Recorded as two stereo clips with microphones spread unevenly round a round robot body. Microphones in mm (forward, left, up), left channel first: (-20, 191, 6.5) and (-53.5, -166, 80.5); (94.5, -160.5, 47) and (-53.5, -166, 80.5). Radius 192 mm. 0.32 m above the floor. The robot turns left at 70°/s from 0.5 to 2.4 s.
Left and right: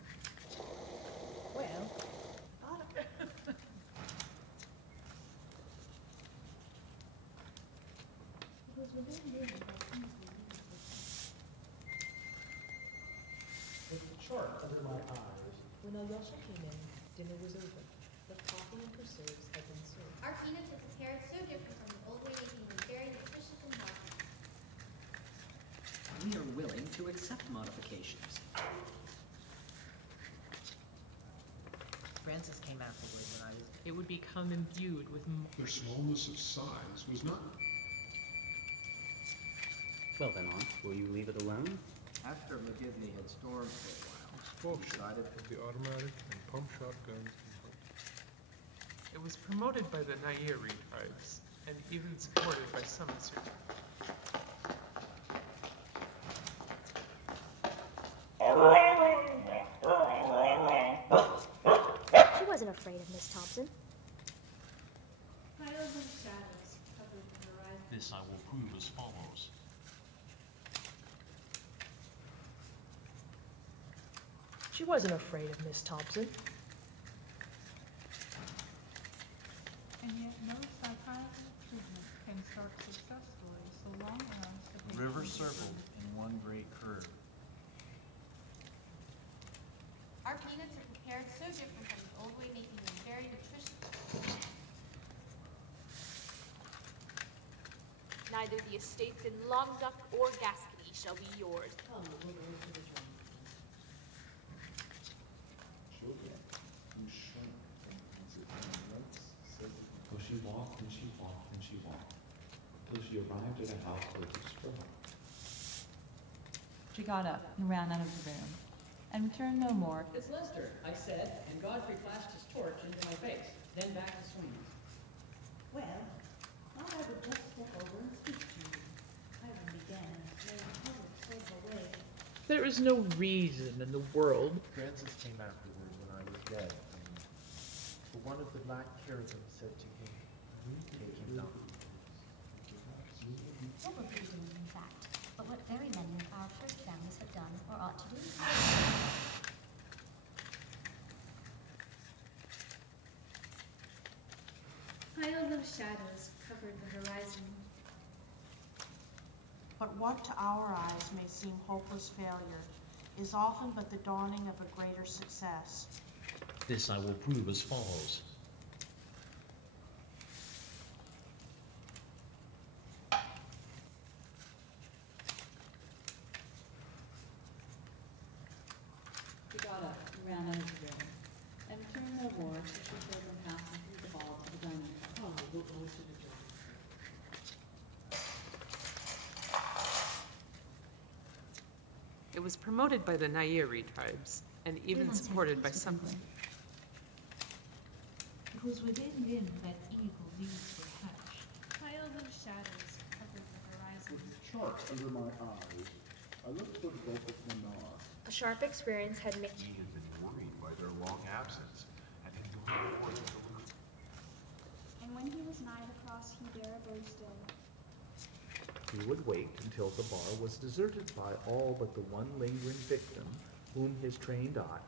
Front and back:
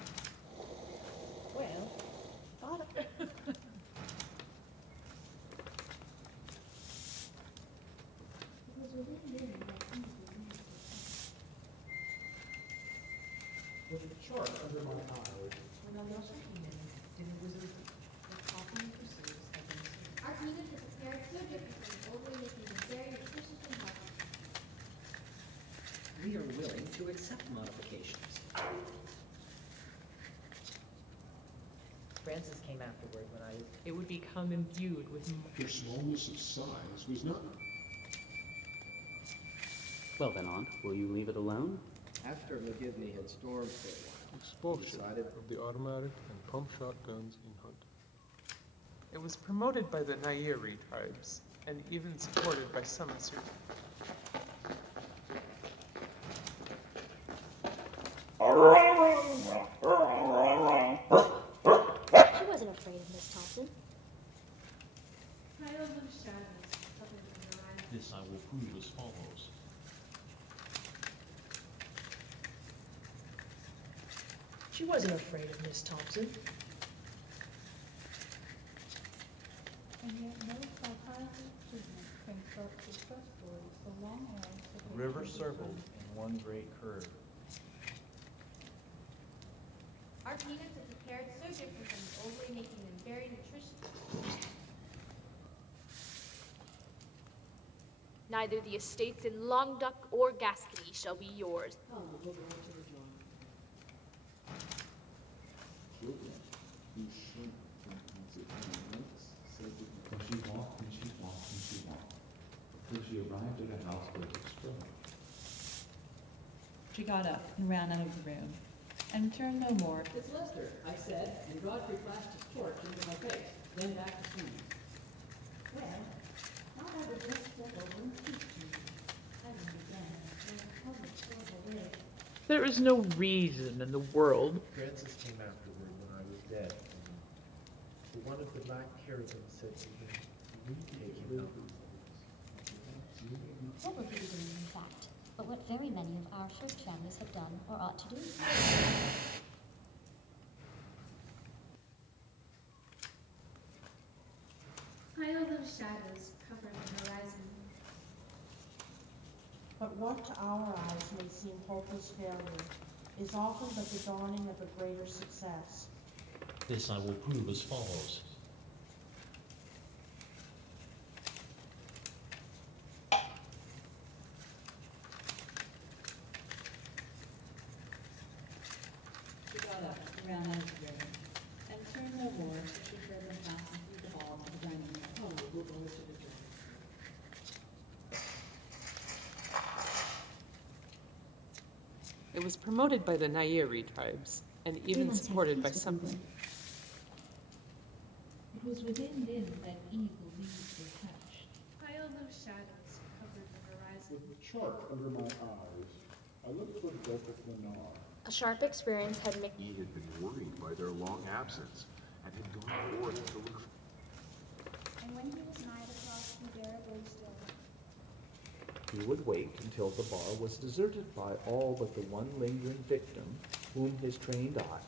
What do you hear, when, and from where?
1.5 s a woman speaking: 20° left, 1.3 m; by 2.8 s 40° right, 1.3 m
2.9 s a giggle: 115° right, 2.5 m
8.7 s a woman speaking: 50° left, 7.5 m
11.9 s a flute: 70° left, 6 m
13.9 s a man speaking: 65° left, 9.5 m
15.8 s a woman speaking: 160° left, 7 m
20.2 s a woman speaking: 85° left, 6 m
26.2 s a man speaking: 170° left, 5 m
28.5 s a clunk: 105° right, 2.5 m
32.2 s a man speaking: 75° left, 2.0 m
33.9 s a woman speaking: 70° left, 1.3 m
35.6 s a man speaking: 45° left, 4.5 m
37.6 s a flute: 60° left, 1.7 m
40.2 s a man speaking: 25° right, 1.1 m
42.2 s a man speaking: 145° right, 3.5 m
44.3 s a man speaking: 30° right, 1.3 m
49.1 s a woman speaking: 45° right, 2 m
52.4 s running footsteps: 155° left, 6 m; by 58.1 s 105° left, 5.5 m
58.4 s a dog barking: 110° right, 2.5 m
62.3 s a woman speaking: 135° left, 0.9 m
65.6 s a woman speaking: 135° left, 9.5 m
67.9 s a man speaking: 80° left, 2 m
74.7 s a woman speaking: 170° left, 1.9 m
80.0 s a woman speaking: 110° left, 1.5 m
84.8 s a man speaking: 80° left, 1.8 m
90.2 s a woman speaking: 80° left, 3 m
93.8 s writing: 90° left, 5.5 m
98.3 s a woman speaking: 70° right, 1.6 m
101.8 s a woman speaking: 75° left, 8.5 m
105.9 s a man speaking: 70° left, 6.5 m
110.1 s a man speaking: 95° left, 9 m
116.9 s a woman speaking: 5° right, 2.5 m
120.1 s a man speaking: 80° left, 7.5 m
125.7 s a woman speaking: 140° left, 8 m
132.5 s a woman speaking: 35° right, 0.9 m
134.7 s a man speaking: straight behind, 3 m
140.5 s a man speaking: 60° left, 3.5 m
143.8 s a woman speaking: 45° right, 3.5 m
148.4 s a whoosh: 150° right, 1.9 m
155.2 s a woman speaking: 150° left, 6.5 m
159.8 s a woman speaking: 115° left, 2.5 m
166.7 s a man speaking: 130° left, 1.5 m
173.1 s tapping: 40° right, 1.3 m
179.5 s a woman speaking: 20° left, 8 m
185.1 s a woman speaking: 25° left, 6.5 m
188.1 s cutlery clinking: 85° left, 6.5 m
192.3 s a woman speaking: 125° right, 1.0 m
194.9 s a woman speaking: 135° right, 3.5 m
198.5 s a woman speaking: 125° left, 4.5 m
201.8 s a woman speaking: 150° left, 3 m
204.1 s a man speaking: 20° left, 7.5 m
208.2 s a woman speaking: 20° right, 1.6 m
209.6 s a man speaking: 115° right, 4.5 m
212.7 s a clunk: 140° left, 3 m
215.0 s a woman speaking: 175° left, 5 m
218.9 s a man speaking: 135° right, 1.5 m